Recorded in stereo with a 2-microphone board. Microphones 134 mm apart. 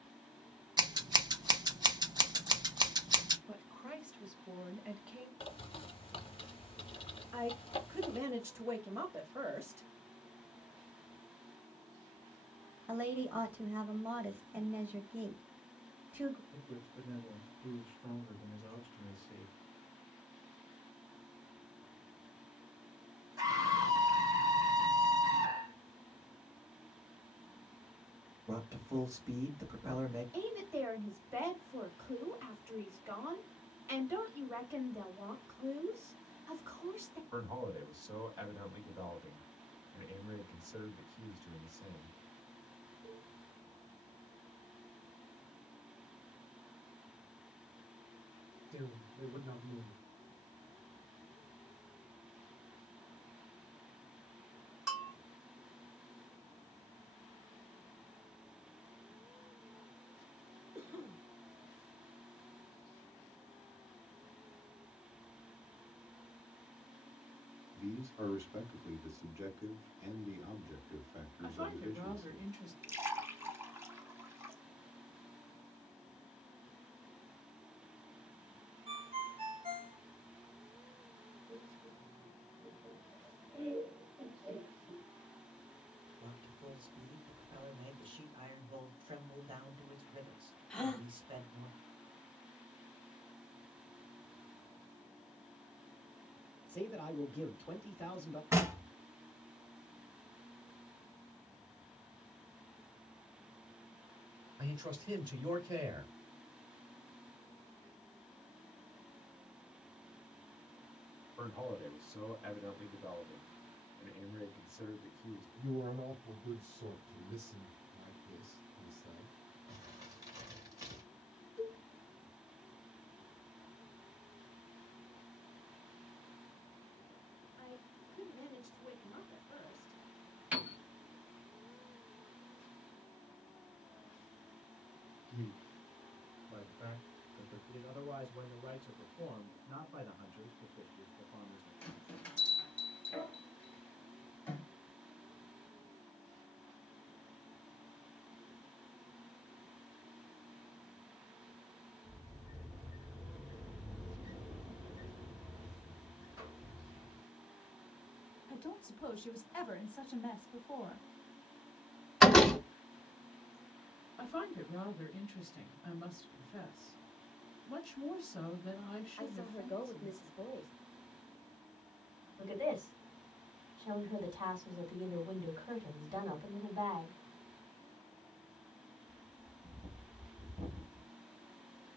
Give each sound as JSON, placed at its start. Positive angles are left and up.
{"t": 0.8, "sound": "scissors", "side_deg": -30, "distance_m": 0.5}
{"t": 3.5, "sound": "a woman speaking", "side_deg": -10, "distance_m": 0.9}
{"t": 5.4, "sound": "a bird", "side_deg": 45, "distance_m": 0.5}
{"t": 7.3, "sound": "a woman speaking", "side_deg": -20, "distance_m": 1.1}
{"t": 12.9, "sound": "a woman speaking", "side_deg": -15, "distance_m": 0.9}
{"t": 16.5, "sound": "a man speaking", "side_deg": -5, "distance_m": 1.7}
{"t": 23.4, "sound": "a scream", "side_deg": -25, "distance_m": 1.0}
{"t": 28.5, "sound": "a man speaking", "side_deg": -20, "distance_m": 1.0}
{"t": 30.3, "sound": "a woman speaking", "side_deg": -20, "distance_m": 1.6}
{"t": 37.3, "sound": "a man speaking", "side_deg": -30, "distance_m": 2.0}
{"t": 43.0, "sound": "a cowbell", "side_deg": -30, "distance_m": 1.7}
{"t": 48.7, "sound": "a man speaking", "side_deg": -35, "distance_m": 1.6}
{"t": 54.9, "sound": "a bell", "side_deg": -5, "distance_m": 1.5}
{"t": 60.7, "sound": "a cough", "side_deg": -15, "distance_m": 2.0}
{"t": 67.7, "sound": "a man speaking", "side_deg": -25, "distance_m": 1.5}
{"t": 71.4, "sound": "a woman speaking", "side_deg": -30, "distance_m": 1.4}
{"t": 72.8, "sound": "a splash", "side_deg": -20, "distance_m": 0.6}
{"t": 78.9, "sound": "a ringtone", "side_deg": -50, "distance_m": 1.0}
{"t": 81.5, "sound": "laughter", "side_deg": -35, "distance_m": 1.7}
{"t": 86.2, "sound": "a man speaking", "side_deg": -40, "distance_m": 1.4}
{"t": 90.7, "sound": "a gasp", "side_deg": 5, "distance_m": 1.0}
{"t": 96.7, "sound": "a man speaking", "side_deg": 10, "distance_m": 1.2}
{"t": 98.5, "sound": "knocking", "side_deg": -20, "distance_m": 0.6}
{"t": 104.6, "sound": "a man speaking", "side_deg": -30, "distance_m": 1.4}
{"t": 111.4, "sound": "a man speaking", "side_deg": -5, "distance_m": 1.7}
{"t": 115.6, "sound": "a man speaking", "side_deg": -25, "distance_m": 1.5}
{"t": 119.7, "sound": "crumpling", "side_deg": -25, "distance_m": 1.8}
{"t": 121.6, "sound": "a cowbell", "side_deg": -5, "distance_m": 2.0}
{"t": 127.6, "sound": "a woman speaking", "side_deg": 30, "distance_m": 1.2}
{"t": 130.5, "sound": "a piano", "side_deg": -10, "distance_m": 1.3}
{"t": 135.3, "sound": "a man speaking", "side_deg": -30, "distance_m": 1.3}
{"t": 137.7, "sound": "a man speaking", "side_deg": -20, "distance_m": 2.0}
{"t": 141.8, "sound": "a bell", "side_deg": 10, "distance_m": 1.2}
{"t": 152.0, "sound": "a sliding door", "side_deg": -25, "distance_m": 2.0}
{"t": 158.5, "sound": "a woman speaking", "side_deg": 10, "distance_m": 1.5}
{"t": 162.2, "sound": "a door slam", "side_deg": 5, "distance_m": 1.0}
{"t": 164.2, "sound": "a woman speaking", "side_deg": 5, "distance_m": 1.6}
{"t": 169.2, "sound": "a woman speaking", "side_deg": 25, "distance_m": 0.9}
{"t": 172.4, "sound": "a woman speaking", "side_deg": -35, "distance_m": 1.6}
{"t": 179.1, "sound": "breathing", "side_deg": -55, "distance_m": 1.1}